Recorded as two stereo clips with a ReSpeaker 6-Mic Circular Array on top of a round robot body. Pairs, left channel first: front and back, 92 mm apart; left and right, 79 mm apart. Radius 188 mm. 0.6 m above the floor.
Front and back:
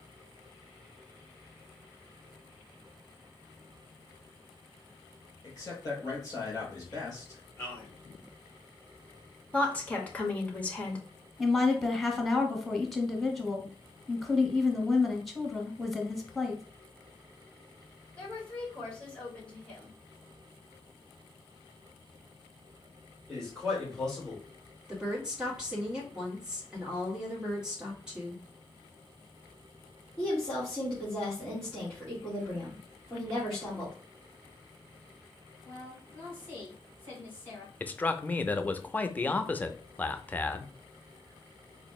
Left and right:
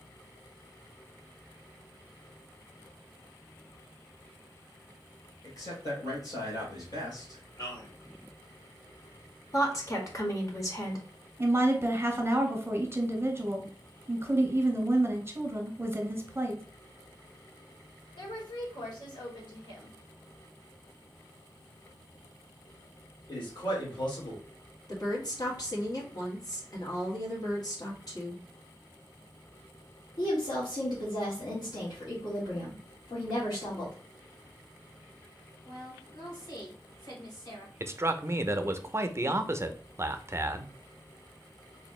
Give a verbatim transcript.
Except that right side up is best. Nine. Thoughts kept coming into his head. It might have been half an hour before each individual, including even the women and children, was in his plate. There were three courses open to him. It is quite impossible. The birds stopped singing at once, and all the other birds stopped too. He himself seemed to possess an instinct for equilibrium, for he never stumbled. Well, we'll see, said Miss Sarah. It struck me that it was quite the opposite, laughed Tad.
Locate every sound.
5.4 s a man speaking: 55° left, 2.5 m
7.6 s a man speaking: 70° left, 2.0 m
9.5 s a woman speaking: 70° left, 1.4 m
11.4 s a woman speaking: 85° right, 1.2 m
18.2 s a woman speaking: 75° left, 2 m
23.3 s a man speaking: 85° left, 2.5 m
24.9 s a woman speaking: 100° left, 1.9 m
30.2 s a woman speaking: 90° left, 2 m
35.6 s a woman speaking: 70° left, 3 m
37.8 s a man speaking: 60° right, 0.6 m